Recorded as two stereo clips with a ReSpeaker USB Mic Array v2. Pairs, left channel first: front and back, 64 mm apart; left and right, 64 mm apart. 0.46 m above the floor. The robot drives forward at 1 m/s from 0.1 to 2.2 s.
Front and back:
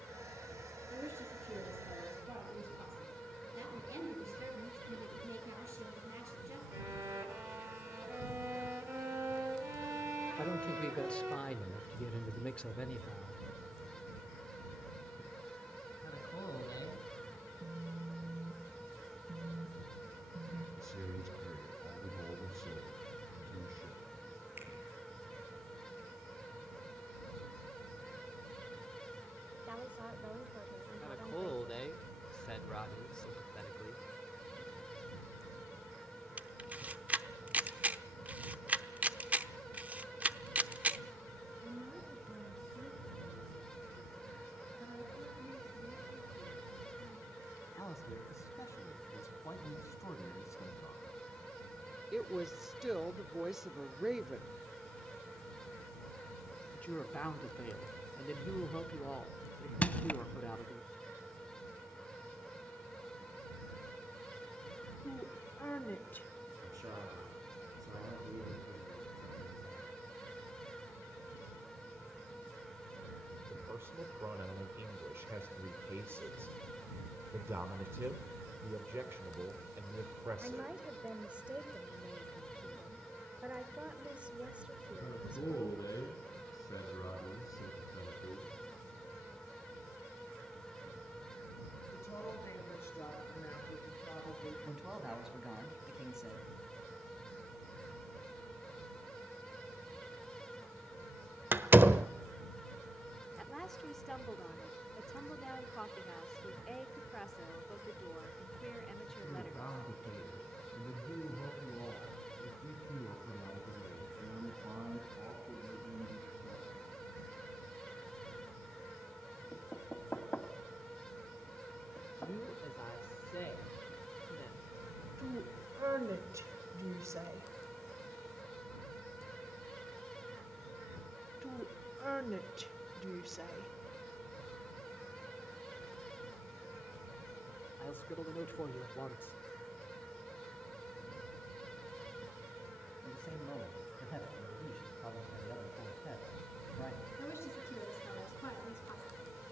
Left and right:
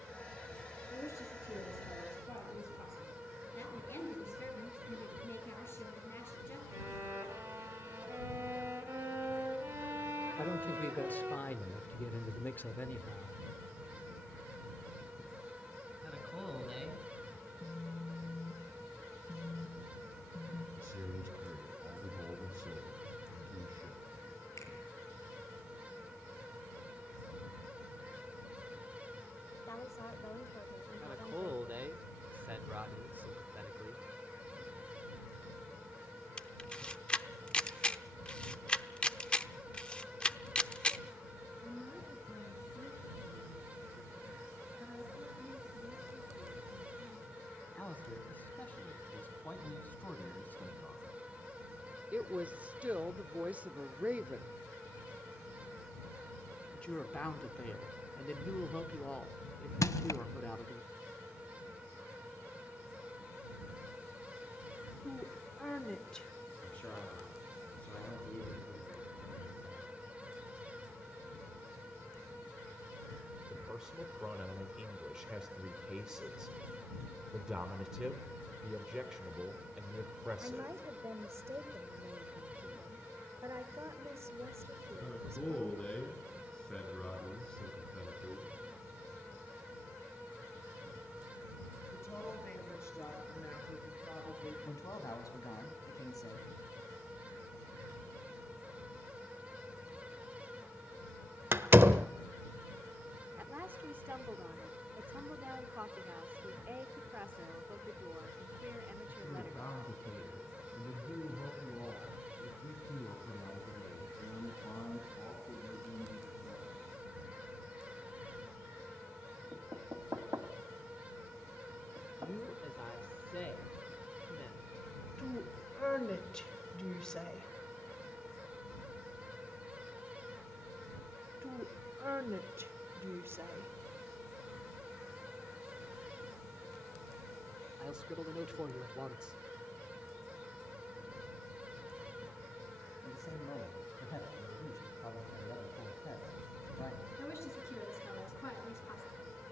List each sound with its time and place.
0.9 s a woman speaking: 130° left, 8 m; by 3.2 s 135° left, 9 m
3.5 s a woman speaking: 145° left, 9.5 m
6.7 s a violin: 140° right, 4 m
10.4 s a man speaking: 60° left, 1.6 m
16.0 s a man speaking: straight ahead, 3.5 m
17.4 s a phone buzzing: 175° right, 6 m
20.8 s a man speaking: 145° right, 2.5 m
24.6 s a finger snap: 125° left, 6.5 m
29.7 s a woman speaking: 115° left, 1.5 m
31.0 s a man speaking: 70° right, 0.9 m
36.4 s a camera shutter: 145° left, 0.8 m
41.6 s a woman speaking: 165° right, 5.5 m
47.8 s a man speaking: 30° left, 3.5 m
52.1 s a woman speaking: 110° right, 0.9 m
56.7 s a woman speaking: 45° left, 1.0 m
59.8 s crushing: 65° left, 0.5 m
65.0 s a woman speaking: 25° left, 1.5 m
66.6 s a man speaking: 160° left, 6 m
73.5 s a man speaking: 160° right, 1.9 m
80.4 s a woman speaking: 115° right, 1.4 m
85.0 s a man speaking: 15° left, 6.5 m
91.9 s a woman speaking: 45° left, 8 m
94.7 s a man speaking: 100° left, 3.5 m
101.5 s a door slam: 135° right, 1.1 m
103.4 s a woman speaking: 80° right, 1.1 m
109.1 s a woman speaking: 55° left, 5 m
114.2 s a man speaking: 125° left, 4 m
119.5 s knocking: 65° right, 1.9 m
122.2 s a woman speaking: 35° left, 1.4 m
125.2 s a woman speaking: 165° left, 2 m
131.4 s a woman speaking: 95° right, 1.1 m
137.8 s a man speaking: 25° right, 1.0 m
143.0 s a man speaking: 70° left, 3.5 m
147.2 s a woman speaking: 50° left, 6.5 m